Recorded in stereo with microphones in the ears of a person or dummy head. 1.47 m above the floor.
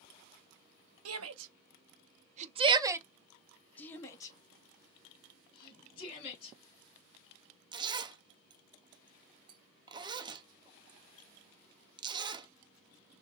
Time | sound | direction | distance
1.1 | a shout | 85° right | 1.0 m
7.7 | a zipper | 25° right (ahead or behind) | 0.6 m